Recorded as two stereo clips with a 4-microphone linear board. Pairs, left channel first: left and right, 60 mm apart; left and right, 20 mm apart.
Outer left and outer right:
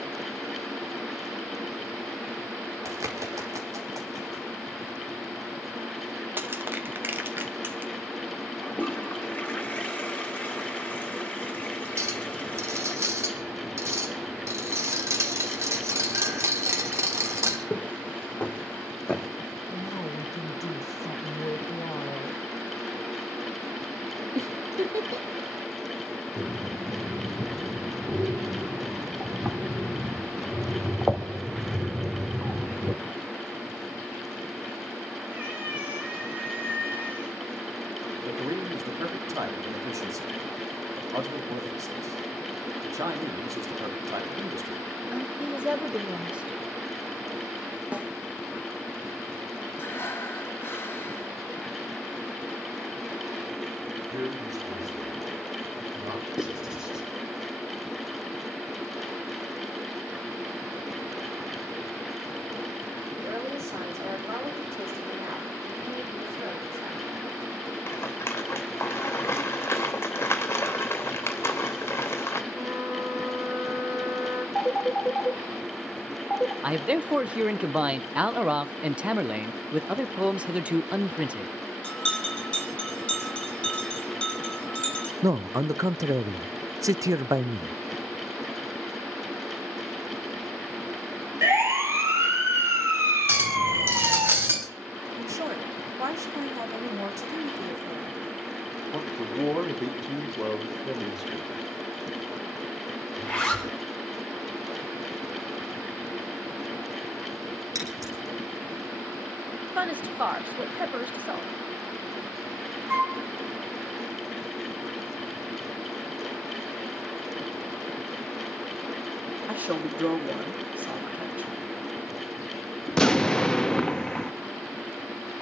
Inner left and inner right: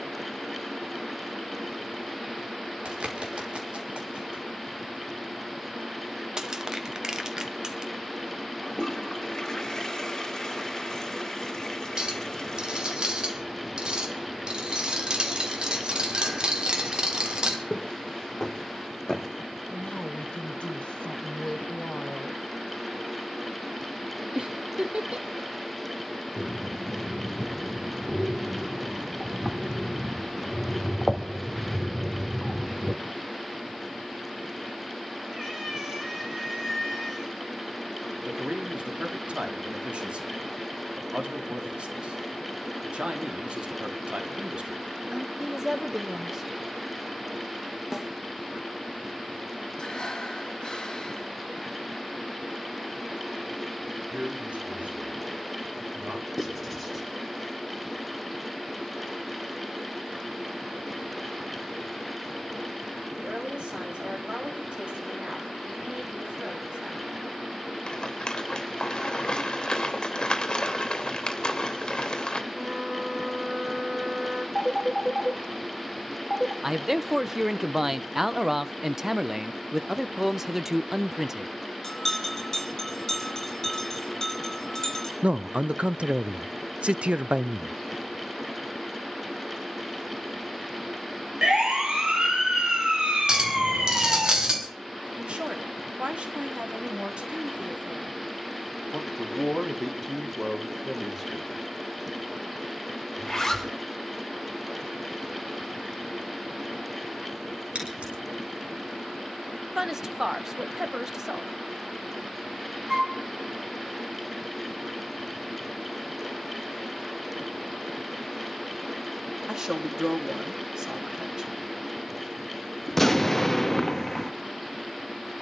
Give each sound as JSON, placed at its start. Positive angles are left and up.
{"t": 2.9, "sound": "a bird", "side_deg": -65, "distance_m": 5.0}
{"t": 6.4, "sound": "crushing", "side_deg": -35, "distance_m": 1.9}
{"t": 8.6, "sound": "a toilet flushing", "side_deg": 25, "distance_m": 2.5}
{"t": 12.0, "sound": "a clink", "side_deg": -50, "distance_m": 3.0}
{"t": 17.7, "sound": "footsteps", "side_deg": 25, "distance_m": 4.5}
{"t": 19.7, "sound": "a woman speaking", "side_deg": 65, "distance_m": 2.0}
{"t": 24.4, "sound": "a giggle", "side_deg": -65, "distance_m": 1.5}
{"t": 26.4, "sound": "breathing", "side_deg": -20, "distance_m": 2.5}
{"t": 35.3, "sound": "a cat meowing", "side_deg": -30, "distance_m": 10.0}
{"t": 38.2, "sound": "a man speaking", "side_deg": -70, "distance_m": 2.5}
{"t": 45.1, "sound": "a woman speaking", "side_deg": -20, "distance_m": 2.0}
{"t": 47.9, "sound": "a snare drum", "side_deg": -20, "distance_m": 1.6}
{"t": 49.8, "sound": "breathing", "side_deg": 40, "distance_m": 1.5}
{"t": 54.1, "sound": "a man speaking", "side_deg": -90, "distance_m": 9.0}
{"t": 56.4, "sound": "writing", "side_deg": -10, "distance_m": 7.5}
{"t": 63.1, "sound": "a woman speaking", "side_deg": -55, "distance_m": 8.5}
{"t": 67.9, "sound": "a rattle", "side_deg": 45, "distance_m": 3.0}
{"t": 72.5, "sound": "a flute", "side_deg": -45, "distance_m": 5.0}
{"t": 74.5, "sound": "a phone ringing", "side_deg": 15, "distance_m": 3.0}
{"t": 76.6, "sound": "a man speaking", "side_deg": -20, "distance_m": 0.9}
{"t": 81.8, "sound": "a bell", "side_deg": 20, "distance_m": 5.5}
{"t": 85.2, "sound": "a man speaking", "side_deg": -70, "distance_m": 0.8}
{"t": 91.4, "sound": "a siren", "side_deg": -50, "distance_m": 9.0}
{"t": 93.3, "sound": "a clink", "side_deg": -40, "distance_m": 4.5}
{"t": 95.2, "sound": "a woman speaking", "side_deg": -70, "distance_m": 3.5}
{"t": 98.9, "sound": "a man speaking", "side_deg": -5, "distance_m": 3.5}
{"t": 103.2, "sound": "a zipper", "side_deg": 15, "distance_m": 6.0}
{"t": 107.8, "sound": "scissors", "side_deg": -90, "distance_m": 8.5}
{"t": 109.8, "sound": "a woman speaking", "side_deg": -25, "distance_m": 1.0}
{"t": 112.9, "sound": "a flute", "side_deg": -45, "distance_m": 5.5}
{"t": 119.5, "sound": "a woman speaking", "side_deg": -30, "distance_m": 3.0}
{"t": 122.9, "sound": "an explosion", "side_deg": 10, "distance_m": 1.0}